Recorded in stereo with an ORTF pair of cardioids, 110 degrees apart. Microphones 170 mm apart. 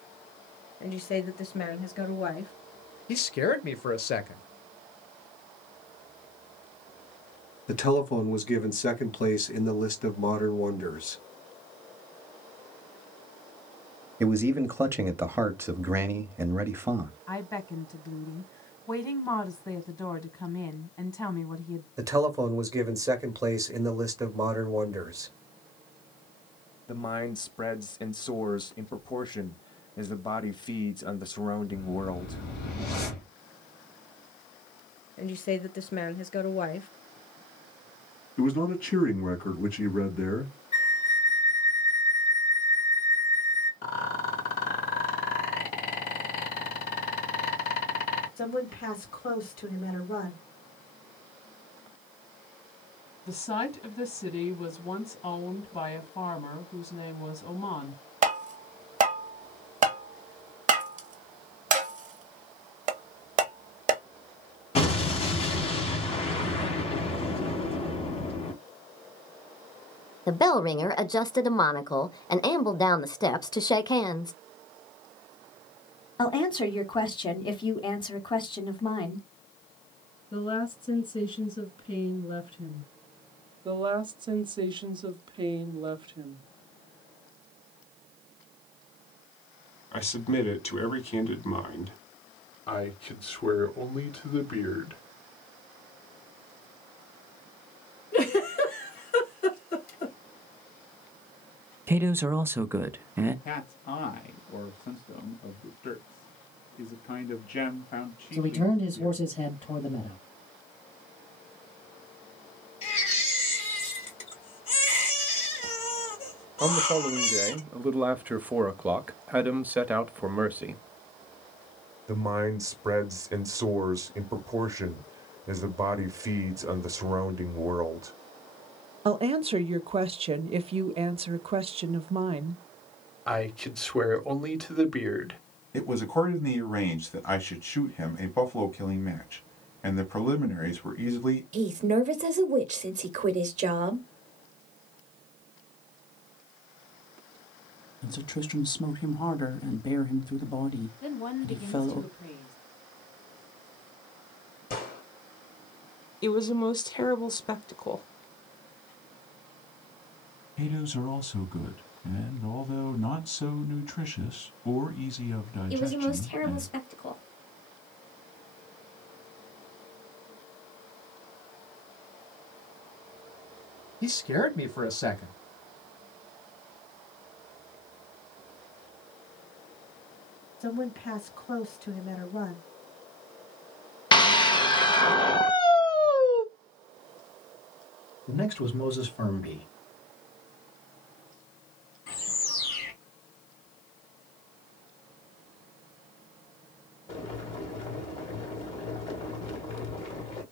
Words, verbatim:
And you say that this man has got a wife? He scared me for a second. The telephone was given second place in the list of modern wonders. It was even clutching at the hearts of Granny and Reddy Fawn. I beckoned to Gloody, waiting modestly at the door to come in and tell me what he had... The telephone was given second place in the list of modern wonders. The mind spreads and soars in proportion as the body feeds on the surrounding world. And you say that this man has got a wife? It was not a cheering record which he read there. Someone passed close to him at a run. The site of this city was once owned by a farmer whose name was Oman. The bell ringer adjusted a monocle and ambled down the steps to shake hands. I'll answer your question if you answer a question of mine. The last sensations of pain left him. The last sensations of pain left him. I submit it to every candid mind. I can swear only to the beard. Potatoes are also good, eh? Cat's eye, or sunstone of the dirt, is a kind of gem found chiefly... So he turned his horse's head toward the meadow. On the following day, a little after four o'clock, Adam set out for Mercy. The mind spreads and soars in proportion as the body feeds on the surrounding world. I'll answer your question if you answer a question of mine. I can swear only to the beard. It was accordingly arranged that I should shoot him a buffalo-killing match, and the preliminaries were easily... He's nervous as a witch since he quit his job. And Sir Tristram smote him harder and bare him through the body. Then one begins to appraise. It was a most terrible spectacle. Potatoes are also good, and although not so nutritious or easy of digestion... It was a most terrible spectacle. He scared me for a second. Someone passed close to him at a run. The next was Moses Firmby.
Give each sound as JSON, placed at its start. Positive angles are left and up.
{"t": 0.8, "sound": "a woman speaking", "azimuth_deg": 65, "distance_m": 1.0}
{"t": 3.1, "sound": "a man speaking", "azimuth_deg": 70, "distance_m": 0.7}
{"t": 7.7, "sound": "a man speaking", "azimuth_deg": 50, "distance_m": 1.2}
{"t": 14.2, "sound": "a man speaking", "azimuth_deg": -15, "distance_m": 0.7}
{"t": 17.3, "sound": "a woman speaking", "azimuth_deg": 20, "distance_m": 1.7}
{"t": 22.0, "sound": "a man speaking", "azimuth_deg": -20, "distance_m": 1.1}
{"t": 26.9, "sound": "a man speaking", "azimuth_deg": 25, "distance_m": 0.8}
{"t": 31.7, "sound": "a whoosh", "azimuth_deg": 70, "distance_m": 1.9}
{"t": 35.2, "sound": "a woman speaking", "azimuth_deg": 55, "distance_m": 0.7}
{"t": 38.4, "sound": "a man speaking", "azimuth_deg": 55, "distance_m": 1.6}
{"t": 40.7, "sound": "a flute", "azimuth_deg": 45, "distance_m": 1.9}
{"t": 43.8, "sound": "a rattle", "azimuth_deg": 65, "distance_m": 2.0}
{"t": 48.4, "sound": "a woman speaking", "azimuth_deg": 60, "distance_m": 2.0}
{"t": 53.3, "sound": "a woman speaking", "azimuth_deg": 40, "distance_m": 2.5}
{"t": 58.2, "sound": "tapping", "azimuth_deg": -50, "distance_m": 0.7}
{"t": 64.8, "sound": "an explosion", "azimuth_deg": 35, "distance_m": 1.5}
{"t": 70.3, "sound": "a woman speaking", "azimuth_deg": 25, "distance_m": 0.6}
{"t": 76.2, "sound": "a woman speaking", "azimuth_deg": 30, "distance_m": 1.3}
{"t": 80.3, "sound": "a woman speaking", "azimuth_deg": 35, "distance_m": 2.5}
{"t": 83.7, "sound": "a woman speaking", "azimuth_deg": -25, "distance_m": 0.8}
{"t": 89.9, "sound": "a man speaking", "azimuth_deg": 40, "distance_m": 1.9}
{"t": 92.7, "sound": "a man speaking", "azimuth_deg": 35, "distance_m": 1.5}
{"t": 98.1, "sound": "a giggle", "azimuth_deg": 60, "distance_m": 1.8}
{"t": 101.9, "sound": "a man speaking", "azimuth_deg": -15, "distance_m": 0.5}
{"t": 103.5, "sound": "a man speaking", "azimuth_deg": 55, "distance_m": 1.6}
{"t": 108.3, "sound": "a man speaking", "azimuth_deg": 30, "distance_m": 1.8}
{"t": 112.8, "sound": "a baby crying", "azimuth_deg": 40, "distance_m": 1.9}
{"t": 116.6, "sound": "a man speaking", "azimuth_deg": -10, "distance_m": 0.6}
{"t": 122.1, "sound": "a man speaking", "azimuth_deg": -20, "distance_m": 1.0}
{"t": 129.1, "sound": "a woman speaking", "azimuth_deg": -35, "distance_m": 0.6}
{"t": 133.3, "sound": "a man speaking", "azimuth_deg": 5, "distance_m": 1.0}
{"t": 135.7, "sound": "a man speaking", "azimuth_deg": 15, "distance_m": 1.6}
{"t": 141.5, "sound": "a woman speaking", "azimuth_deg": -45, "distance_m": 1.0}
{"t": 148.0, "sound": "a woman speaking", "azimuth_deg": 25, "distance_m": 1.0}
{"t": 151.0, "sound": "a woman speaking", "azimuth_deg": 45, "distance_m": 1.8}
{"t": 154.7, "sound": "a gunshot", "azimuth_deg": 60, "distance_m": 2.0}
{"t": 156.2, "sound": "a woman speaking", "azimuth_deg": 25, "distance_m": 0.6}
{"t": 160.6, "sound": "a man speaking", "azimuth_deg": 40, "distance_m": 2.5}
{"t": 165.7, "sound": "a woman speaking", "azimuth_deg": 50, "distance_m": 1.5}
{"t": 174.0, "sound": "a man speaking", "azimuth_deg": 25, "distance_m": 1.7}
{"t": 180.6, "sound": "a woman speaking", "azimuth_deg": 65, "distance_m": 1.5}
{"t": 184.1, "sound": "a scream", "azimuth_deg": 30, "distance_m": 0.8}
{"t": 188.3, "sound": "a man speaking", "azimuth_deg": 65, "distance_m": 2.0}
{"t": 192.1, "sound": "a bird", "azimuth_deg": 65, "distance_m": 1.9}
{"t": 197.1, "sound": "boiling", "azimuth_deg": 40, "distance_m": 2.5}